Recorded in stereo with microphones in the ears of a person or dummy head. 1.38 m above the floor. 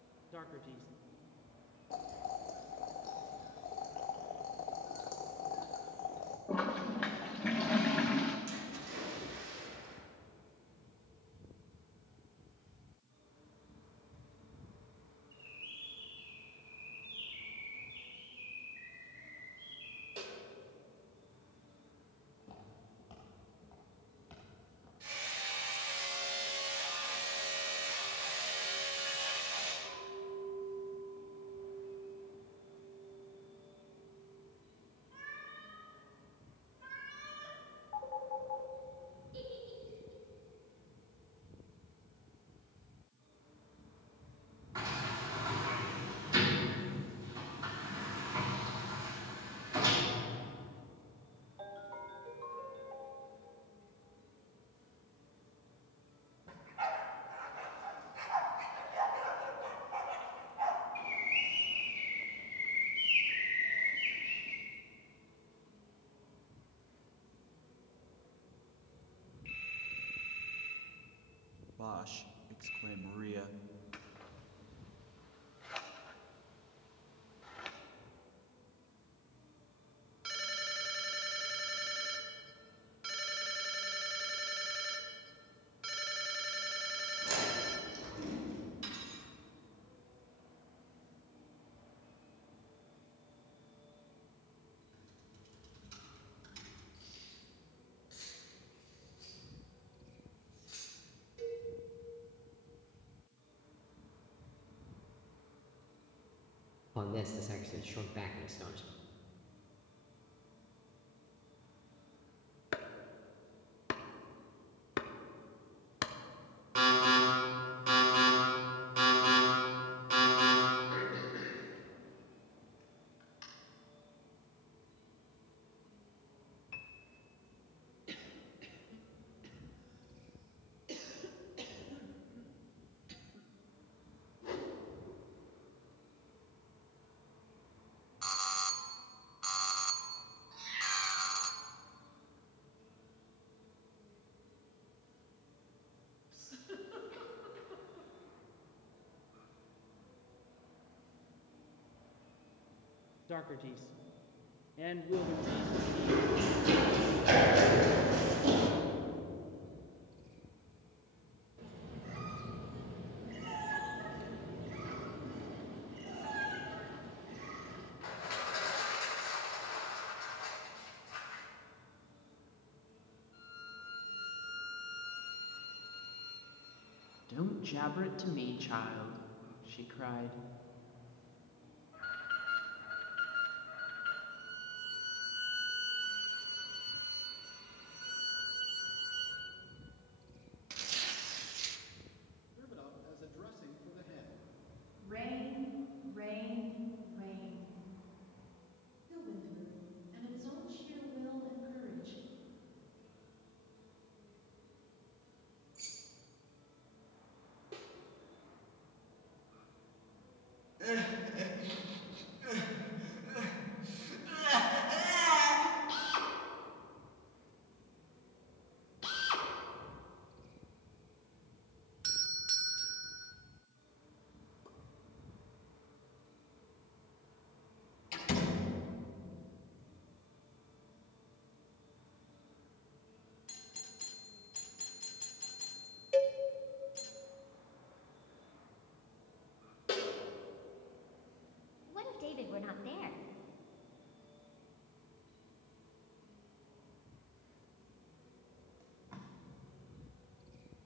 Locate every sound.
0.3 s a man speaking: 10° left (ahead or behind), 0.8 m
1.9 s boiling: 40° left (ahead or behind), 0.6 m
6.5 s a toilet flushing: centre (ahead or behind), 0.5 m
8.5 s a splash: 80° right, 3.5 m
15.3 s a bird: 20° right (ahead or behind), 2.5 m
20.2 s a snare drum: 45° right (ahead or behind), 2.5 m
22.4 s footsteps: 40° left (ahead or behind), 2.5 m; by 24.9 s 5° right (ahead or behind), 2.5 m
25.0 s hammering: 20° right (ahead or behind), 0.9 m
29.8 s a clink: 65° right (ahead or behind), 1.1 m
35.1 s a cat meowing: 50° right (ahead or behind), 4 m
37.9 s a phone ringing: 45° left (ahead or behind), 1.5 m
39.3 s a giggle: 70° right (ahead or behind), 3.5 m
44.8 s a sliding door: 25° right (ahead or behind), 1.8 m
51.6 s a ringtone: 30° right (ahead or behind), 1.5 m
56.5 s a dog barking: 30° right (ahead or behind), 2.0 m
61.0 s a bird: 10° left (ahead or behind), 1.7 m
69.5 s a phone ringing: 35° left (ahead or behind), 4 m
71.8 s a man speaking: 90° right, 0.5 m
73.9 s scissors: centre (ahead or behind), 0.7 m
80.2 s a ringtone: 5° right (ahead or behind), 2.5 m
87.2 s chewing: 75° right (ahead or behind), 3.5 m
88.8 s cutlery clinking: 45° right (ahead or behind), 3 m
94.9 s typing on a keyboard: 60° right (ahead or behind), 4 m
96.9 s keys jangling: 20° left (ahead or behind), 4.5 m
101.4 s a cowbell: 80° right, 3 m
107.0 s a man speaking: 5° right (ahead or behind), 0.6 m
112.7 s chopping: 55° left (ahead or behind), 0.6 m
116.8 s an alarm: 45° right (ahead or behind), 3.5 m
120.9 s throat clearing: 35° left (ahead or behind), 1.8 m
126.7 s a piano: 60° left (ahead or behind), 0.8 m
128.1 s a cough: 45° right (ahead or behind), 1.0 m
134.4 s a whoosh: 70° left (ahead or behind), 1.6 m
138.2 s a doorbell: 5° left (ahead or behind), 0.7 m
140.5 s a cat meowing: 50° right (ahead or behind), 1.6 m
146.3 s a giggle: 10° right (ahead or behind), 1.6 m
153.3 s a man speaking: 40° left (ahead or behind), 0.6 m
155.1 s running footsteps: 55° right (ahead or behind), 2.5 m
161.6 s a squeak: 40° right (ahead or behind), 1.1 m
168.0 s crushing: 75° left (ahead or behind), 2.5 m
173.3 s a violin: 65° left (ahead or behind), 4.5 m
177.3 s a woman speaking: 65° left (ahead or behind), 0.8 m
181.9 s an alarm: 75° left (ahead or behind), 4.5 m
184.3 s a violin: 80° right, 3.5 m
190.7 s tearing paper: 50° right (ahead or behind), 0.9 m
192.6 s a man speaking: 60° left (ahead or behind), 1.0 m
195.0 s a woman speaking: 75° right (ahead or behind), 3.5 m
199.1 s a woman speaking: 55° right (ahead or behind), 4 m
205.8 s keys jangling: 20° right (ahead or behind), 0.7 m
207.7 s a snare drum: 20° right (ahead or behind), 1.0 m
210.8 s crying: 40° right (ahead or behind), 1.8 m
215.9 s a drill: 75° left (ahead or behind), 1.8 m
222.0 s a doorbell: 60° right (ahead or behind), 0.7 m
224.7 s a pop: 35° left (ahead or behind), 3 m
228.1 s a door slam: 55° left (ahead or behind), 4 m
233.5 s a doorbell: 40° left (ahead or behind), 0.9 m
236.1 s a cowbell: centre (ahead or behind), 0.8 m
239.9 s a snare drum: 60° left (ahead or behind), 4 m
241.9 s a woman speaking: 40° left (ahead or behind), 0.9 m
248.8 s tape being pulled: 20° right (ahead or behind), 1.5 m